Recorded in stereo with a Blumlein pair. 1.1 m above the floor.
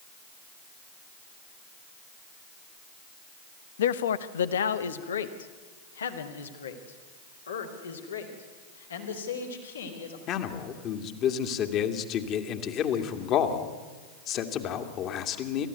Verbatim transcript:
Therefore, the Tao is great, heaven is great, earth is great, and the sage king is... An animal whose business it is to get into Italy from Gaul sets about blasting the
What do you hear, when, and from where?
3.8 s a man speaking: 60° left, 0.8 m; by 10.2 s 70° left, 4 m
10.3 s a man speaking: 35° left, 2 m